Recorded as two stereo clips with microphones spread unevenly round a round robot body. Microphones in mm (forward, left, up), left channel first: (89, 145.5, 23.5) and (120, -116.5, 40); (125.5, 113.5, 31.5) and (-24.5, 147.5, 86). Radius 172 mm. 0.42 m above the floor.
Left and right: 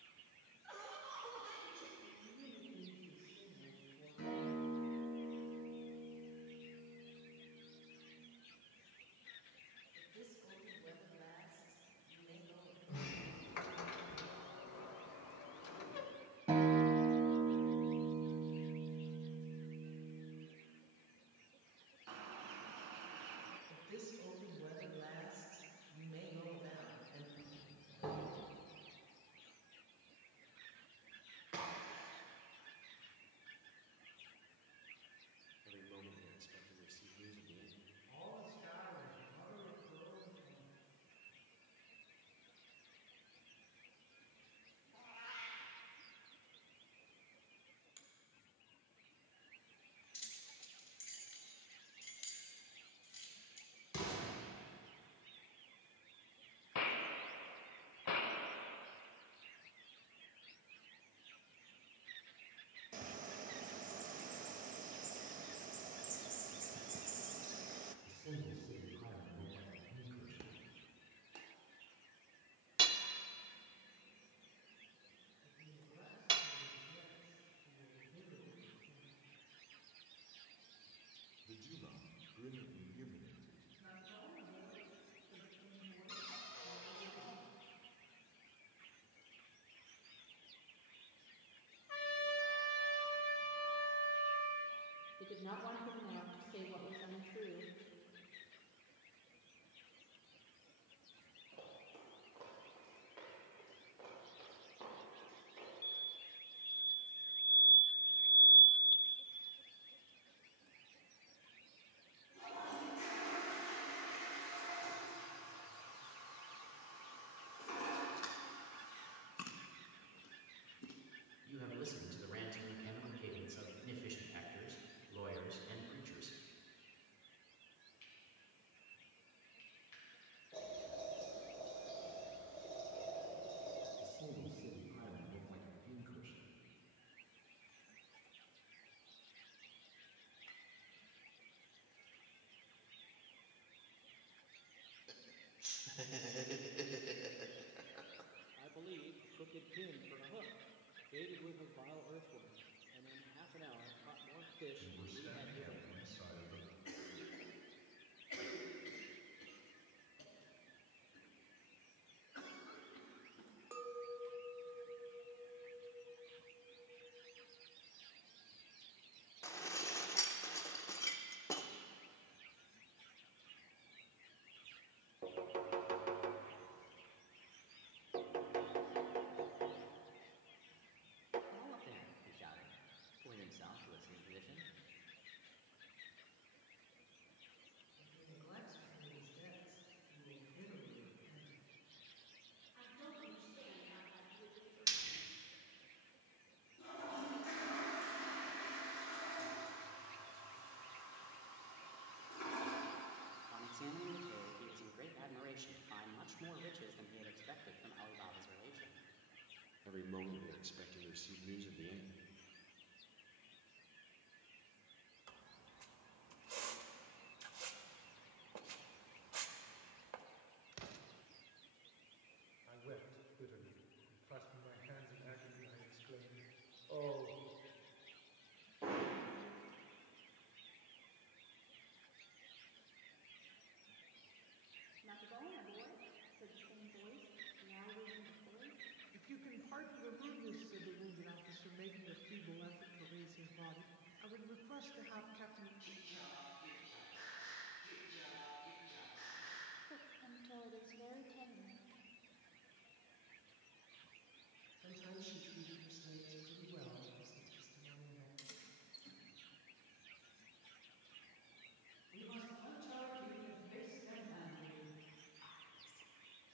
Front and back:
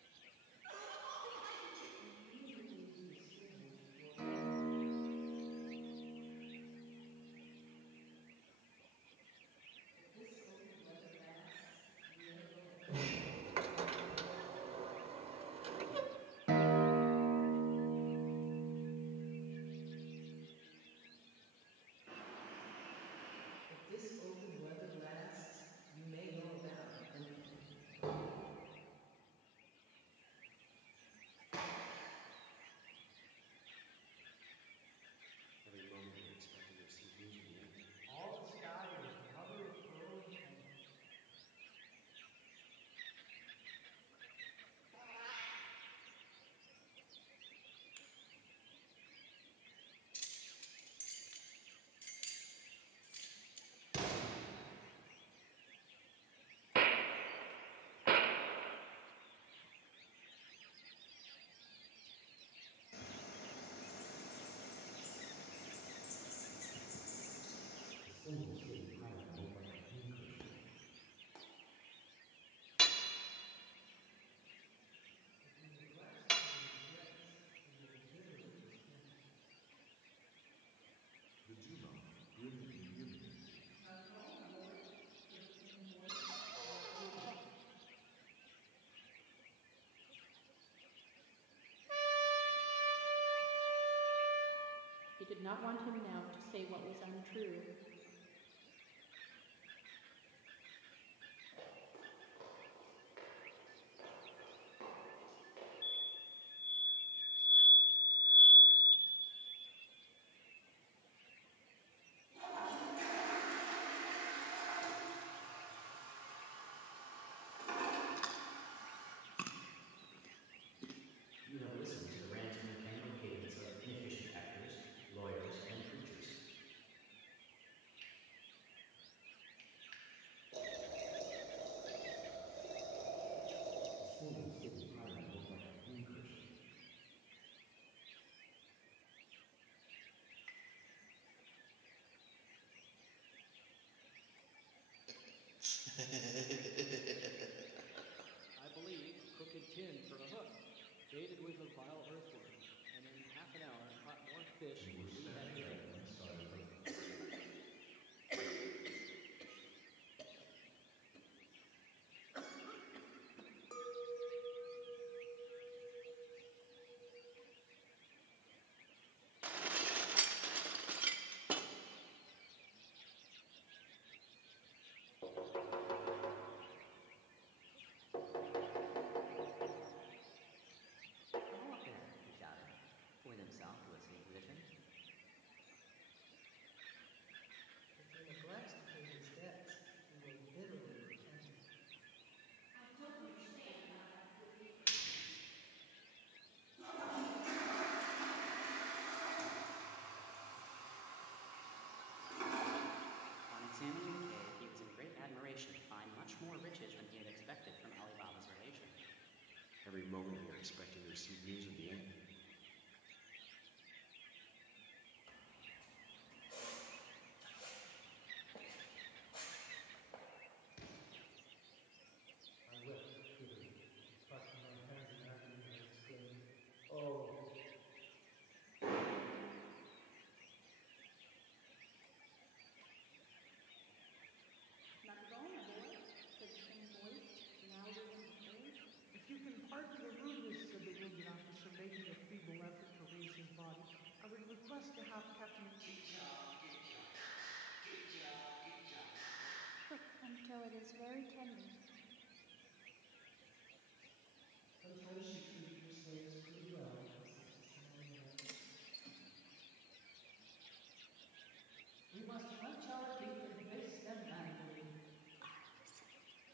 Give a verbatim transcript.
At a moment you're expecting to see who's winning. All the sky is mother of pearl and emerald.圣母是犹太魔法的伊可神。If you will grasp and neglect, you will wither in flames. The Duma, brilliantly illuminated. Not all voids, fifteen voices, are overwhelming. He did not want her now to say what was untrue. You have listened to the ranting cavalcades of inefficient actors, lawyers, and preachers.圣母是犹太魔法的伊可神。I believe a crooked pin for a hook, baited with a vile earthworm, and in half an hour caught more fish than we had today. Now up there, he shouted, pulling himself to a sitting position. If you neglect to pay this debt, you will bitterly repent it. I don't understand how that would hurt me. On examining the cave, he was in great admiration to find much more riches than he had expected from Ali Baba's relation. Every moment we are expecting to receive news of the end. I wept bitterly and clasping my hands in agony, I exclaimed, "Oh!" Not at all, my boy, said the same voice, louder than before. If you can pardon the rudeness of the wounded officer making a feeble effort to raise his body, I would request to have Captain... Cook until it is very tender. Sometimes she treated her slaves pretty well, as the testimony notes. We must quench our grief and face them manfully.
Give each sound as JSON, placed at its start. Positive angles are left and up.
{"t": 0.6, "sound": "laughter", "azimuth_deg": 175, "distance_m": 1.0}
{"t": 2.0, "sound": "a man speaking", "azimuth_deg": 160, "distance_m": 4.5}
{"t": 4.2, "sound": "a guitar", "azimuth_deg": 80, "distance_m": 4.0}
{"t": 9.9, "sound": "a woman speaking", "azimuth_deg": -70, "distance_m": 2.5}
{"t": 12.9, "sound": "a sliding door", "azimuth_deg": 105, "distance_m": 0.6}
{"t": 16.5, "sound": "a guitar", "azimuth_deg": -155, "distance_m": 0.5}
{"t": 22.1, "sound": "a bird", "azimuth_deg": -115, "distance_m": 0.7}
{"t": 23.7, "sound": "a woman speaking", "azimuth_deg": -135, "distance_m": 2.0}
{"t": 27.4, "sound": "a doorbell", "azimuth_deg": 145, "distance_m": 3.0}
{"t": 31.5, "sound": "a crack", "azimuth_deg": -145, "distance_m": 2.5}
{"t": 35.6, "sound": "a man speaking", "azimuth_deg": -130, "distance_m": 0.9}
{"t": 38.1, "sound": "a man speaking", "azimuth_deg": 70, "distance_m": 3.5}
{"t": 44.9, "sound": "a cat meowing", "azimuth_deg": 110, "distance_m": 1.8}
{"t": 48.0, "sound": "a finger snap", "azimuth_deg": 40, "distance_m": 1.4}
{"t": 50.1, "sound": "keys jangling", "azimuth_deg": 60, "distance_m": 1.5}
{"t": 53.9, "sound": "an explosion", "azimuth_deg": 125, "distance_m": 2.5}
{"t": 56.8, "sound": "a gunshot", "azimuth_deg": 130, "distance_m": 0.5}
{"t": 62.9, "sound": "a bird", "azimuth_deg": -20, "distance_m": 0.6}
{"t": 68.0, "sound": "a man speaking", "azimuth_deg": -85, "distance_m": 2.5}
{"t": 70.4, "sound": "an explosion", "azimuth_deg": -70, "distance_m": 1.0}
{"t": 72.8, "sound": "hammering", "azimuth_deg": -25, "distance_m": 0.5}
{"t": 75.4, "sound": "a woman speaking", "azimuth_deg": -175, "distance_m": 2.5}
{"t": 81.5, "sound": "a man speaking", "azimuth_deg": -10, "distance_m": 1.4}
{"t": 83.8, "sound": "a woman speaking", "azimuth_deg": -170, "distance_m": 5.0}
{"t": 86.1, "sound": "a cupboard door", "azimuth_deg": 90, "distance_m": 1.2}
{"t": 91.9, "sound": "a trumpet", "azimuth_deg": 115, "distance_m": 1.3}
{"t": 95.2, "sound": "a woman speaking", "azimuth_deg": 120, "distance_m": 0.8}
{"t": 101.5, "sound": "running footsteps", "azimuth_deg": -150, "distance_m": 4.0}
{"t": 105.8, "sound": "an explosion", "azimuth_deg": 30, "distance_m": 0.6}
{"t": 112.3, "sound": "a toilet flushing", "azimuth_deg": 105, "distance_m": 3.0}
{"t": 118.2, "sound": "chewing", "azimuth_deg": 75, "distance_m": 1.0}
{"t": 121.5, "sound": "a man speaking", "azimuth_deg": -75, "distance_m": 1.8}
{"t": 128.0, "sound": "cutlery clinking", "azimuth_deg": 125, "distance_m": 1.9}
{"t": 130.5, "sound": "boiling", "azimuth_deg": 165, "distance_m": 2.0}
{"t": 134.0, "sound": "a man speaking", "azimuth_deg": -120, "distance_m": 2.5}
{"t": 140.5, "sound": "tapping", "azimuth_deg": 35, "distance_m": 1.6}
{"t": 145.1, "sound": "laughter", "azimuth_deg": -175, "distance_m": 0.9}
{"t": 148.6, "sound": "a man speaking", "azimuth_deg": -45, "distance_m": 0.8}
{"t": 154.8, "sound": "a man speaking", "azimuth_deg": -90, "distance_m": 2.0}
{"t": 156.8, "sound": "a cough", "azimuth_deg": 75, "distance_m": 2.0}
{"t": 163.7, "sound": "a clink", "azimuth_deg": 0, "distance_m": 0.6}
{"t": 169.4, "sound": "dishes clattering", "azimuth_deg": 45, "distance_m": 0.6}
{"t": 175.2, "sound": "knocking", "azimuth_deg": -25, "distance_m": 0.8}
{"t": 181.5, "sound": "a man speaking", "azimuth_deg": -105, "distance_m": 0.8}
{"t": 188.0, "sound": "a woman speaking", "azimuth_deg": 95, "distance_m": 2.0}
{"t": 192.7, "sound": "a woman speaking", "azimuth_deg": 150, "distance_m": 4.0}
{"t": 194.9, "sound": "frying", "azimuth_deg": -10, "distance_m": 0.9}
{"t": 196.8, "sound": "a toilet flushing", "azimuth_deg": 95, "distance_m": 3.5}
{"t": 203.5, "sound": "a man speaking", "azimuth_deg": -20, "distance_m": 1.0}
{"t": 209.8, "sound": "a man speaking", "azimuth_deg": -40, "distance_m": 0.8}
{"t": 215.3, "sound": "a squeak", "azimuth_deg": -70, "distance_m": 0.8}
{"t": 220.7, "sound": "an explosion", "azimuth_deg": -55, "distance_m": 0.7}
{"t": 222.7, "sound": "a man speaking", "azimuth_deg": -45, "distance_m": 1.5}
{"t": 228.8, "sound": "hammering", "azimuth_deg": -165, "distance_m": 3.5}
{"t": 235.0, "sound": "a woman speaking", "azimuth_deg": -115, "distance_m": 0.8}
{"t": 239.1, "sound": "a woman speaking", "azimuth_deg": -70, "distance_m": 0.9}
{"t": 245.8, "sound": "singing", "azimuth_deg": 145, "distance_m": 4.0}
{"t": 249.8, "sound": "a woman speaking", "azimuth_deg": 70, "distance_m": 0.8}
{"t": 254.8, "sound": "a woman speaking", "azimuth_deg": -80, "distance_m": 2.5}
{"t": 258.4, "sound": "keys jangling", "azimuth_deg": 60, "distance_m": 1.3}
{"t": 262.1, "sound": "a man speaking", "azimuth_deg": 100, "distance_m": 3.5}
{"t": 265.4, "sound": "whispering", "azimuth_deg": 130, "distance_m": 1.0}